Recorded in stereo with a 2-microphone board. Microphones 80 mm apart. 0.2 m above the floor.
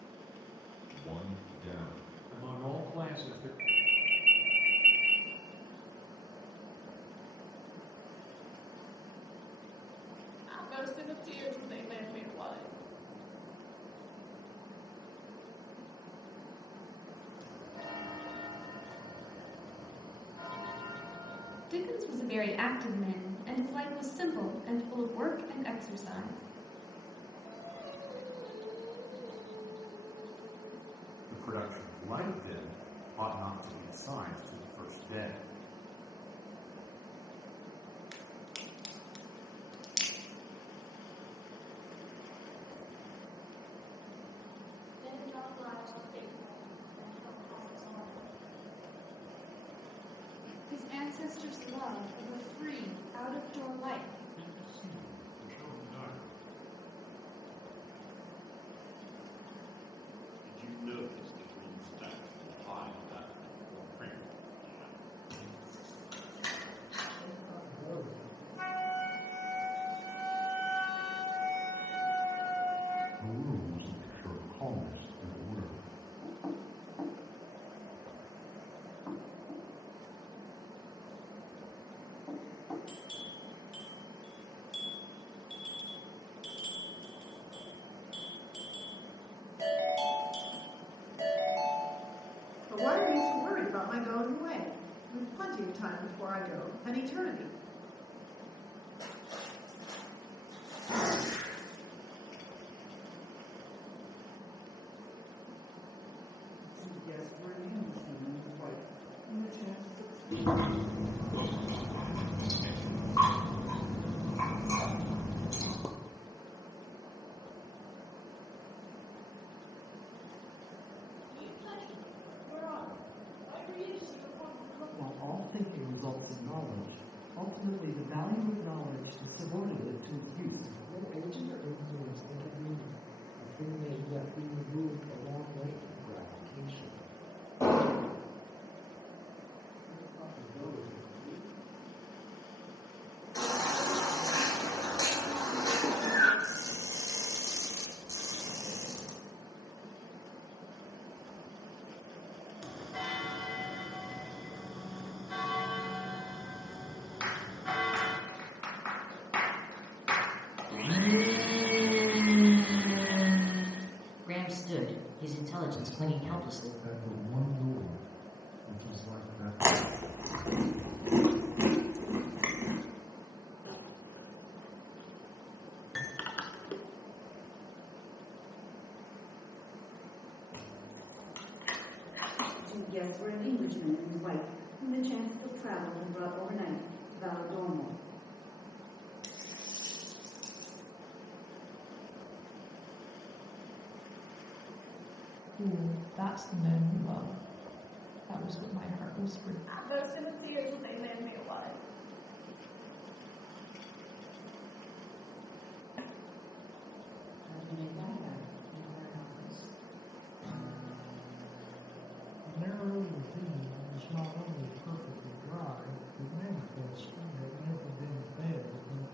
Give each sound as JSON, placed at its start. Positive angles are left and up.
{"t": 0.9, "sound": "a man speaking", "side_deg": 10, "distance_m": 1.3}
{"t": 2.3, "sound": "a man speaking", "side_deg": -25, "distance_m": 1.3}
{"t": 3.6, "sound": "an alarm", "side_deg": -10, "distance_m": 1.0}
{"t": 10.5, "sound": "a woman speaking", "side_deg": 10, "distance_m": 1.0}
{"t": 17.4, "sound": "a bell", "side_deg": 60, "distance_m": 1.4}
{"t": 21.7, "sound": "a woman speaking", "side_deg": 5, "distance_m": 1.1}
{"t": 27.4, "sound": "singing", "side_deg": 50, "distance_m": 2.0}
{"t": 31.3, "sound": "a man speaking", "side_deg": -40, "distance_m": 1.3}
{"t": 38.1, "sound": "a crack", "side_deg": 0, "distance_m": 1.2}
{"t": 45.0, "sound": "a woman speaking", "side_deg": 10, "distance_m": 2.0}
{"t": 50.7, "sound": "a woman speaking", "side_deg": 5, "distance_m": 1.2}
{"t": 54.4, "sound": "a man speaking", "side_deg": 10, "distance_m": 1.6}
{"t": 60.5, "sound": "a man speaking", "side_deg": -10, "distance_m": 1.7}
{"t": 65.3, "sound": "keys jangling", "side_deg": 55, "distance_m": 1.8}
{"t": 67.2, "sound": "a man speaking", "side_deg": 55, "distance_m": 3.0}
{"t": 68.5, "sound": "a flute", "side_deg": 40, "distance_m": 2.5}
{"t": 73.2, "sound": "a man speaking", "side_deg": -20, "distance_m": 1.2}
{"t": 76.2, "sound": "knocking", "side_deg": 15, "distance_m": 0.7}
{"t": 82.9, "sound": "a bell", "side_deg": -5, "distance_m": 2.5}
{"t": 89.6, "sound": "a ringtone", "side_deg": -40, "distance_m": 1.2}
{"t": 92.7, "sound": "a woman speaking", "side_deg": 5, "distance_m": 1.9}
{"t": 99.0, "sound": "cutlery clinking", "side_deg": 55, "distance_m": 1.9}
{"t": 100.9, "sound": "a gunshot", "side_deg": 60, "distance_m": 2.5}
{"t": 106.6, "sound": "a woman speaking", "side_deg": 40, "distance_m": 3.0}
{"t": 110.3, "sound": "chewing", "side_deg": 50, "distance_m": 2.5}
{"t": 115.8, "sound": "a pop", "side_deg": 5, "distance_m": 0.8}
{"t": 121.3, "sound": "a woman speaking", "side_deg": 70, "distance_m": 3.0}
{"t": 125.0, "sound": "a man speaking", "side_deg": -25, "distance_m": 1.2}
{"t": 130.9, "sound": "a woman speaking", "side_deg": 15, "distance_m": 1.9}
{"t": 137.6, "sound": "an explosion", "side_deg": 35, "distance_m": 3.5}
{"t": 139.9, "sound": "a man speaking", "side_deg": -5, "distance_m": 1.6}
{"t": 143.3, "sound": "a baby crying", "side_deg": 55, "distance_m": 1.5}
{"t": 146.4, "sound": "crushing", "side_deg": -40, "distance_m": 1.2}
{"t": 152.6, "sound": "a bell", "side_deg": -5, "distance_m": 0.8}
{"t": 157.2, "sound": "a clap", "side_deg": 20, "distance_m": 2.0}
{"t": 160.7, "sound": "a blender", "side_deg": -15, "distance_m": 0.9}
{"t": 164.3, "sound": "a man speaking", "side_deg": 5, "distance_m": 1.5}
{"t": 165.7, "sound": "a man speaking", "side_deg": -30, "distance_m": 2.0}
{"t": 169.6, "sound": "chewing", "side_deg": -35, "distance_m": 0.8}
{"t": 173.7, "sound": "typing on a keyboard", "side_deg": 25, "distance_m": 0.7}
{"t": 175.9, "sound": "cutlery clinking", "side_deg": 0, "distance_m": 1.2}
{"t": 180.5, "sound": "keys jangling", "side_deg": 30, "distance_m": 0.9}
{"t": 182.6, "sound": "a woman speaking", "side_deg": 25, "distance_m": 2.5}
{"t": 189.2, "sound": "a dropped coin", "side_deg": 65, "distance_m": 0.9}
{"t": 195.6, "sound": "a woman speaking", "side_deg": -5, "distance_m": 1.1}
{"t": 199.7, "sound": "a woman speaking", "side_deg": 30, "distance_m": 1.1}
{"t": 206.0, "sound": "a snare drum", "side_deg": 30, "distance_m": 0.6}
{"t": 207.4, "sound": "a woman speaking", "side_deg": 70, "distance_m": 3.5}
{"t": 210.4, "sound": "a guitar", "side_deg": 10, "distance_m": 1.5}
{"t": 212.4, "sound": "a man speaking", "side_deg": 5, "distance_m": 1.1}